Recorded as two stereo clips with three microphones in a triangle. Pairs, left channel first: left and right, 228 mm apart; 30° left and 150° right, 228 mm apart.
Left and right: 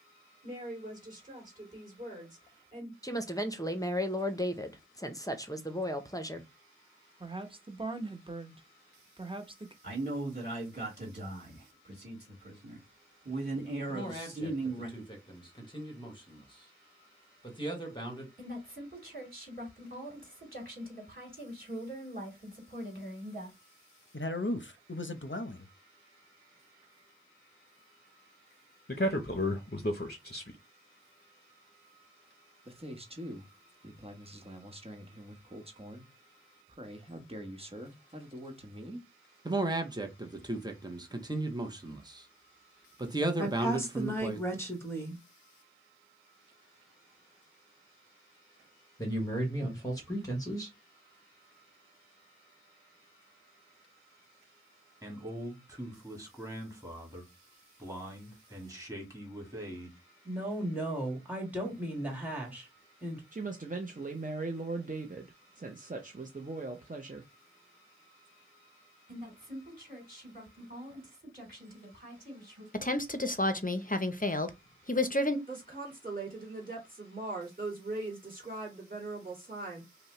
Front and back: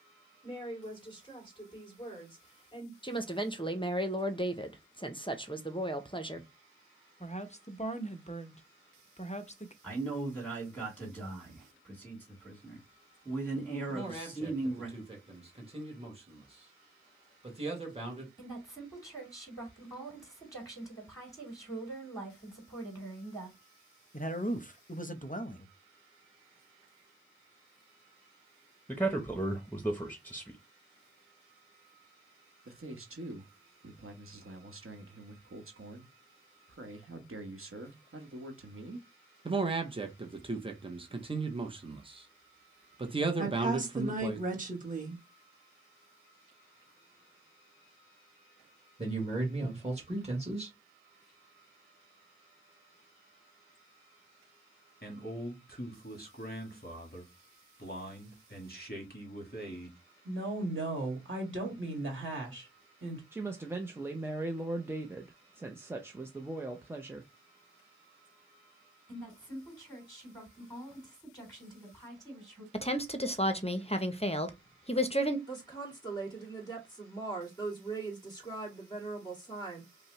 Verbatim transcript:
Mary was distressed at these words, and she must eventually marry Lord David, since such was the royal pleasure. Perhaps the barn had burned. Perhaps the... I know that I've got to die, proceeds the prisoner, with an air of seeming... The two victims continued motionless, but the other bounded... In that simple church, she brought them all into subjection to the piety which ruled her in life and supported her in death. It had a roof. It was a dwelling. The caterpillar was the first to speak. The face, too, replied Missus Lamwell, staring at him with cold scorn. Pray, how dare you, sir, utter the word to me? The more abject of the two victims continued motionless, but the other I bounded from the, the night wretchedly. Then you married me on false pretenses? An old, toothless grandfather, blind and shaky with age. No, no, I don't mean the hash. And she must eventually marry Lord David, since such was the royal pleasure. In that simple church, she brought them all into subjection to the piety which... Attempts to dislodge me having failed, he was driven... Thus constellated in the depths of Mars, those rays described the venerable sign.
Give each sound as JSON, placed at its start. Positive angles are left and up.
{"t": 0.4, "sound": "a woman speaking", "azimuth_deg": -40, "distance_m": 2.5}
{"t": 3.0, "sound": "a woman speaking", "azimuth_deg": 45, "distance_m": 0.6}
{"t": 7.2, "sound": "a woman speaking", "azimuth_deg": -30, "distance_m": 0.6}
{"t": 9.8, "sound": "a man speaking", "azimuth_deg": -50, "distance_m": 2.5}
{"t": 13.9, "sound": "a man speaking", "azimuth_deg": 155, "distance_m": 1.5}
{"t": 18.4, "sound": "a woman speaking", "azimuth_deg": -45, "distance_m": 3.0}
{"t": 24.1, "sound": "a man speaking", "azimuth_deg": 75, "distance_m": 0.5}
{"t": 28.9, "sound": "a man speaking", "azimuth_deg": 110, "distance_m": 0.6}
{"t": 32.6, "sound": "a man speaking", "azimuth_deg": -155, "distance_m": 1.0}
{"t": 39.5, "sound": "a man speaking", "azimuth_deg": -135, "distance_m": 0.7}
{"t": 43.4, "sound": "a woman speaking", "azimuth_deg": 165, "distance_m": 1.3}
{"t": 49.0, "sound": "a man speaking", "azimuth_deg": 160, "distance_m": 1.4}
{"t": 55.0, "sound": "a man speaking", "azimuth_deg": -15, "distance_m": 1.7}
{"t": 60.2, "sound": "a woman speaking", "azimuth_deg": -175, "distance_m": 1.7}
{"t": 63.3, "sound": "a woman speaking", "azimuth_deg": -75, "distance_m": 0.5}
{"t": 69.1, "sound": "a woman speaking", "azimuth_deg": -45, "distance_m": 3.0}
{"t": 72.7, "sound": "a woman speaking", "azimuth_deg": 75, "distance_m": 0.5}
{"t": 75.5, "sound": "a woman speaking", "azimuth_deg": -40, "distance_m": 1.8}